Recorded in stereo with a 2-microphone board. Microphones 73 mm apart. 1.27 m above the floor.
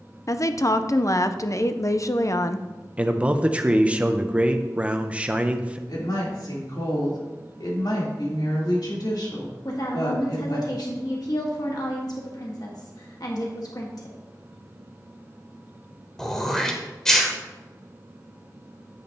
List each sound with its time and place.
0.3 s a woman speaking: 45° left (ahead or behind), 0.5 m
3.0 s a man speaking: 15° right (ahead or behind), 0.7 m
5.9 s a woman speaking: 75° left (ahead or behind), 3 m
9.7 s a woman speaking: 65° left (ahead or behind), 1.4 m
16.2 s throat clearing: 5° left (ahead or behind), 1.4 m